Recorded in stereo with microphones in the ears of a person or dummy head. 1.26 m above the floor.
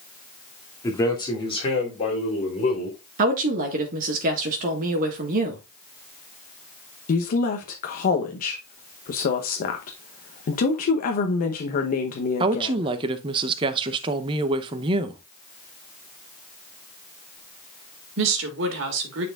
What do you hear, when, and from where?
0.8 s a man speaking: 20° left (ahead or behind), 2.5 m; by 3.0 s 50° left (ahead or behind), 4 m
3.2 s a woman speaking: 45° right (ahead or behind), 1.6 m
7.1 s a woman speaking: 50° left (ahead or behind), 0.9 m
12.4 s a woman speaking: 30° right (ahead or behind), 0.7 m
18.2 s a woman speaking: 65° right (ahead or behind), 1.9 m